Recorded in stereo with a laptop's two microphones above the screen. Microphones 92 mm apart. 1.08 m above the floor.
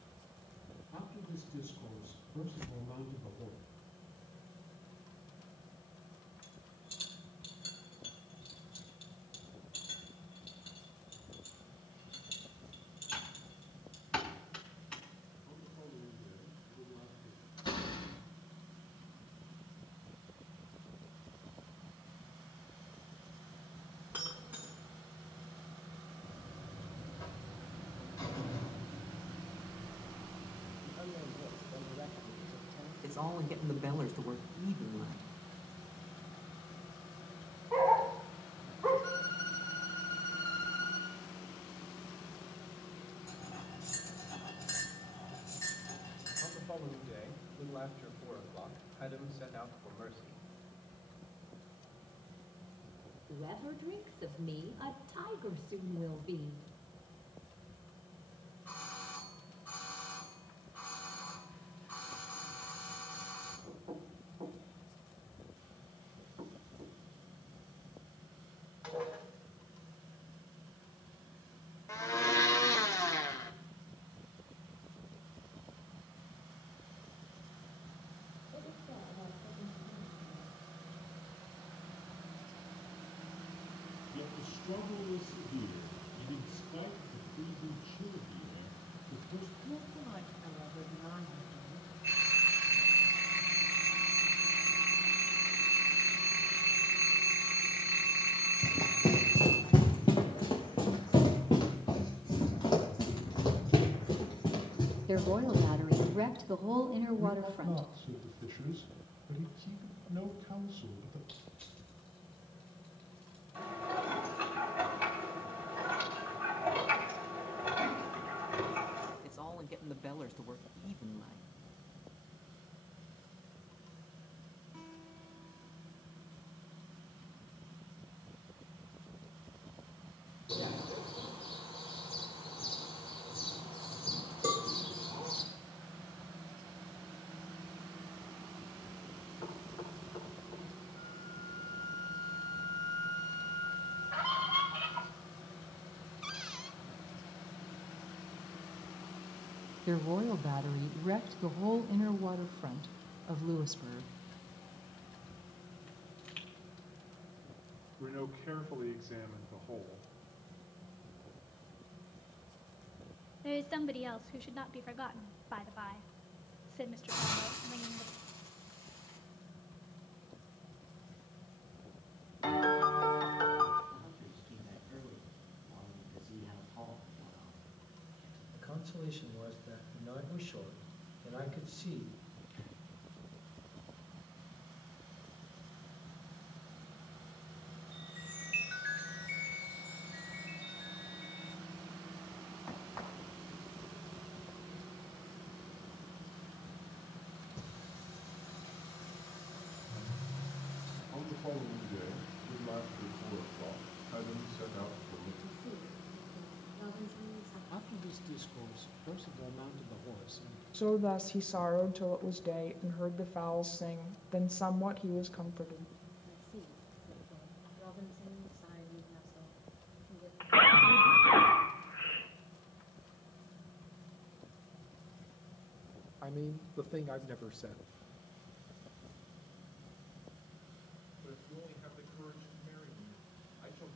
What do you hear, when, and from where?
0.9 s a man speaking: 25° left (ahead or behind), 7.5 m
2.5 s tearing paper: 20° right (ahead or behind), 0.9 m
6.4 s a rattle: 85° left, 5 m
13.1 s typing on a keyboard: 10° left (ahead or behind), 4 m
15.4 s a man speaking: 50° left (ahead or behind), 7.5 m
17.6 s a door slam: 50° left (ahead or behind), 8.5 m
24.1 s breaking glass: 20° right (ahead or behind), 4.5 m
26.2 s a buzzer: 35° left (ahead or behind), 7 m
30.8 s a man speaking: 25° right (ahead or behind), 1.5 m
33.0 s a man speaking: 25° right (ahead or behind), 1.2 m
37.7 s a dog barking: 5° right (ahead or behind), 9 m
39.0 s a violin: 30° left (ahead or behind), 6 m
43.3 s cutlery clinking: 35° left (ahead or behind), 4.5 m
46.4 s a man speaking: 10° left (ahead or behind), 3 m
53.3 s a woman speaking: 55° right (ahead or behind), 2.5 m
58.6 s a doorbell: 15° left (ahead or behind), 3 m
63.7 s knocking: 80° right, 1.2 m
68.8 s dishes clattering: 15° right (ahead or behind), 4.5 m
71.9 s a blender: 30° left (ahead or behind), 0.7 m
78.5 s a woman speaking: 45° left (ahead or behind), 5 m
84.1 s a man speaking: 90° left, 7 m
89.6 s a woman speaking: 15° left (ahead or behind), 1.7 m
92.0 s a phone ringing: 25° right (ahead or behind), 1.1 m
98.6 s running footsteps: 50° left (ahead or behind), 1.6 m
105.1 s a woman speaking: 55° right (ahead or behind), 1.4 m
107.2 s a man speaking: 45° right (ahead or behind), 2.5 m
111.3 s crushing: 15° left (ahead or behind), 7.5 m
113.5 s dishes clattering: 20° right (ahead or behind), 4.5 m
119.2 s a man speaking: 5° left (ahead or behind), 0.8 m
124.7 s a guitar: 10° right (ahead or behind), 7 m
130.5 s a bird: 75° left (ahead or behind), 9 m
134.4 s a cowbell: 25° right (ahead or behind), 2.5 m
139.4 s knocking: 50° left (ahead or behind), 8.5 m
141.0 s a flute: 35° left (ahead or behind), 1.0 m
144.1 s a scream: 25° right (ahead or behind), 2.5 m
146.2 s a cupboard door: 5° right (ahead or behind), 0.7 m
149.9 s a woman speaking: 45° right (ahead or behind), 0.6 m
155.9 s a pop: 15° left (ahead or behind), 3 m
158.0 s a man speaking: 40° right (ahead or behind), 2 m
163.4 s a woman speaking: 5° left (ahead or behind), 0.7 m
167.1 s a hiss: 30° left (ahead or behind), 9 m
172.4 s a piano: 45° left (ahead or behind), 1.7 m
173.9 s a man speaking: 10° right (ahead or behind), 7.5 m
178.5 s a man speaking: centre (ahead or behind), 5 m
182.5 s breathing: 15° left (ahead or behind), 0.7 m
187.9 s a chime: 20° right (ahead or behind), 2 m
192.7 s a crack: 15° left (ahead or behind), 8.5 m
197.6 s singing: 25° left (ahead or behind), 8 m
201.1 s a man speaking: 35° left (ahead or behind), 6 m
205.4 s a woman speaking: 30° left (ahead or behind), 10 m
207.7 s a man speaking: 55° left (ahead or behind), 1.2 m
210.7 s a woman speaking: 10° left (ahead or behind), 1.1 m
216.3 s a woman speaking: 15° left (ahead or behind), 1.2 m
220.4 s a scream: 35° left (ahead or behind), 1.4 m
226.2 s a man speaking: 5° right (ahead or behind), 1.0 m
231.2 s a man speaking: 25° left (ahead or behind), 4.5 m